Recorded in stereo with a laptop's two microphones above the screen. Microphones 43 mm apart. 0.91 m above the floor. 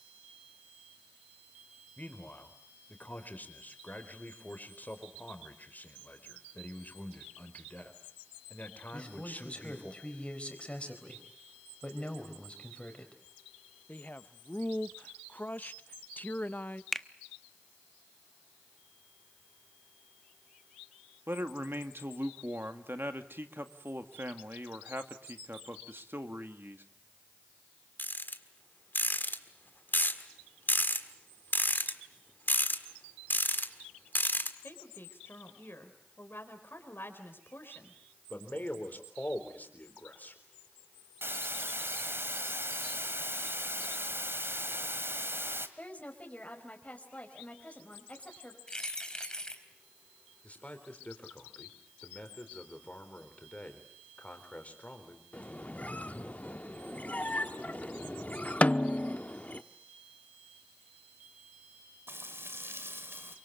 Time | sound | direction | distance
2.0 | a man speaking | 45° left (ahead or behind) | 4.5 m
8.9 | a man speaking | 30° left (ahead or behind) | 4 m
13.9 | a man speaking | 45° left (ahead or behind) | 0.9 m
16.9 | a finger snap | 5° left (ahead or behind) | 0.9 m
21.3 | a man speaking | 65° right (ahead or behind) | 2 m
28.0 | a rattle | 55° left (ahead or behind) | 1.5 m
34.6 | a woman speaking | 65° left (ahead or behind) | 4.5 m
38.3 | a man speaking | 45° left (ahead or behind) | 4 m
41.2 | a hiss | 75° right (ahead or behind) | 1.7 m
45.8 | a woman speaking | 35° left (ahead or behind) | 5 m
48.7 | keys jangling | 20° left (ahead or behind) | 3.5 m
50.4 | a man speaking | 35° left (ahead or behind) | 4 m
55.3 | a squeak | 40° left (ahead or behind) | 1.0 m
58.6 | a snare drum | 35° left (ahead or behind) | 0.5 m
62.1 | frying | 75° right (ahead or behind) | 2.5 m